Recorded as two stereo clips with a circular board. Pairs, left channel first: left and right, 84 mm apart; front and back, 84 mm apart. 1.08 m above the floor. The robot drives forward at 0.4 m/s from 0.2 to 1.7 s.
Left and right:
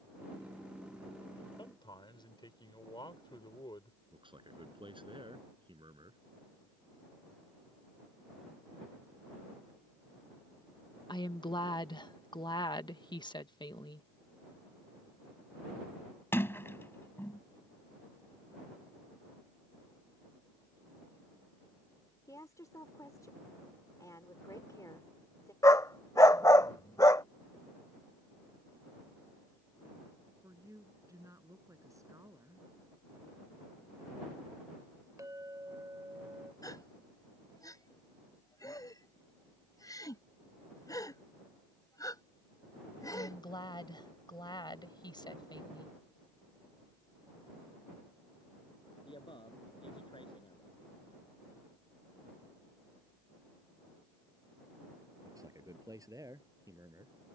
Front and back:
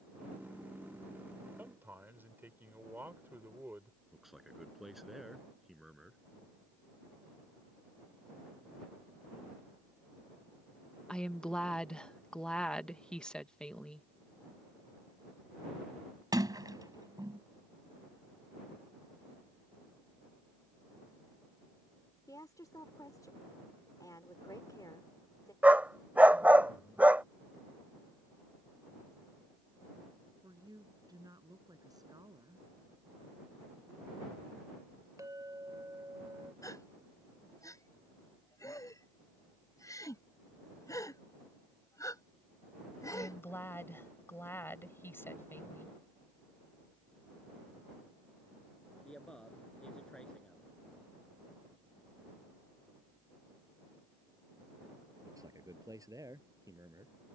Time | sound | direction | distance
1.6 | a man speaking | 115° left | ?
4.1 | a man speaking | 95° right | ?
11.1 | a woman speaking | 80° left | ?
16.3 | a sliding door | 150° left | ?
22.3 | a woman speaking | 45° left | ?
25.6 | a dog barking | 115° left | ?
30.4 | a woman speaking | 140° right | ?
35.2 | a clink | 135° right | ?
36.6 | a gasp | 50° left | ?
43.1 | a woman speaking | 60° left | ?
49.0 | a man speaking | 80° left | ?
55.2 | a man speaking | 135° right | ?